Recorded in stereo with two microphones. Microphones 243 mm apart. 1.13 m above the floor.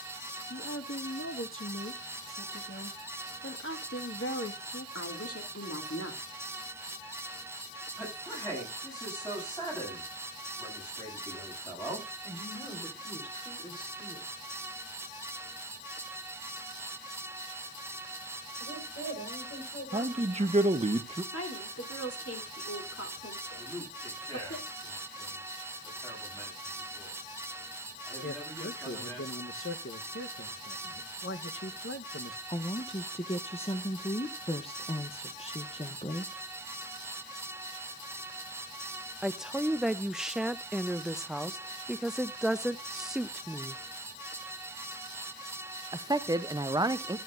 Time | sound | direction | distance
0.5 | a woman speaking | 60° left (ahead or behind) | 1.6 m
5.0 | a woman speaking | 80° left | 2 m
8.0 | a man speaking | 15° left (ahead or behind) | 8 m
12.2 | a woman speaking | 20° left (ahead or behind) | 4 m
18.6 | a woman speaking | 65° left (ahead or behind) | 4.5 m
19.9 | a man speaking | 25° right (ahead or behind) | 0.9 m
21.3 | a woman speaking | 85° left | 3 m
23.6 | a man speaking | 15° left (ahead or behind) | 8 m
28.2 | a man speaking | 65° left (ahead or behind) | 1.0 m
32.5 | a woman speaking | 25° left (ahead or behind) | 0.8 m
39.2 | a woman speaking | centre (ahead or behind) | 0.6 m
45.9 | a man speaking | 15° right (ahead or behind) | 0.5 m